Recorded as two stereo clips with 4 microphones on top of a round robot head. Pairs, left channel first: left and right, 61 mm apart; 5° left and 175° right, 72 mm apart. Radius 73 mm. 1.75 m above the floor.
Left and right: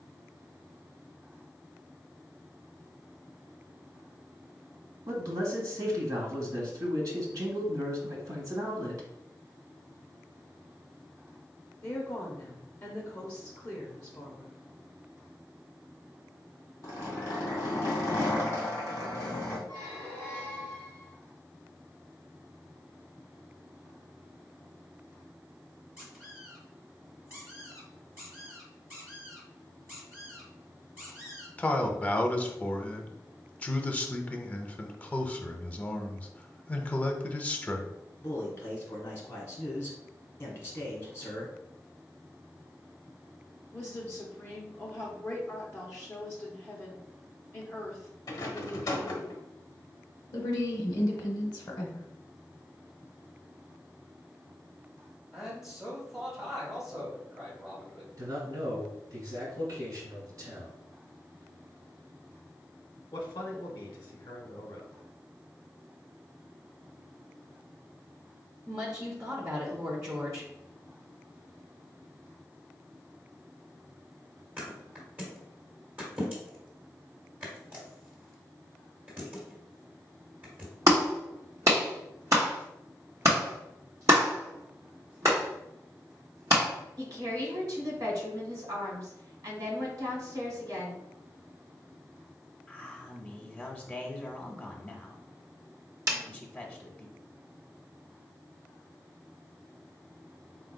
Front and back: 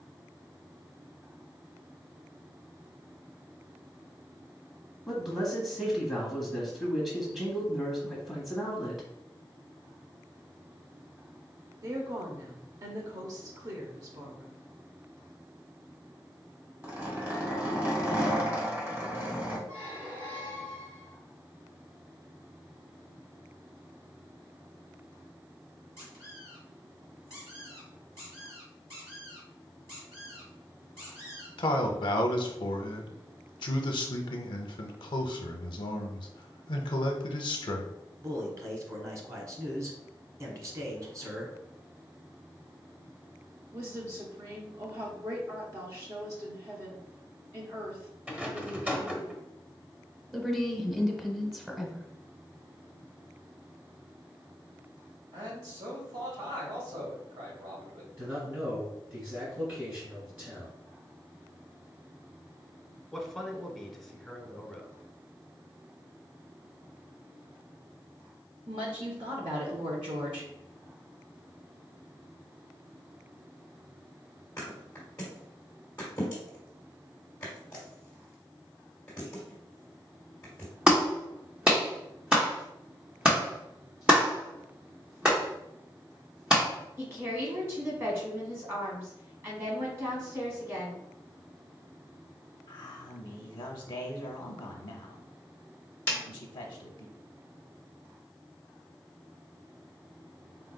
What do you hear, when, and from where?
5.1 s a man speaking: 85° right, 1.3 m
11.8 s a woman speaking: 145° left, 0.8 m
16.8 s a zipper: 130° left, 2 m
19.7 s a squeak: 160° left, 1.6 m
26.0 s a squeak: 150° right, 1.3 m
31.6 s a man speaking: 25° left, 0.6 m
38.2 s a man speaking: 140° left, 1.6 m
43.7 s a woman speaking: 155° left, 0.8 m
48.3 s a rattle: 115° left, 1.0 m
50.3 s a woman speaking: 100° left, 0.8 m
55.3 s a man speaking: 175° right, 1.8 m
58.2 s a man speaking: 115° right, 1.9 m
63.1 s a man speaking: 95° left, 1.0 m
68.7 s a woman speaking: 145° right, 0.8 m
74.6 s a thud: 50° right, 1.5 m
80.9 s a clap: 100° right, 0.7 m
87.0 s a woman speaking: 115° right, 1.9 m
92.7 s a man speaking: 15° left, 0.7 m
96.1 s a snare drum: 60° right, 0.7 m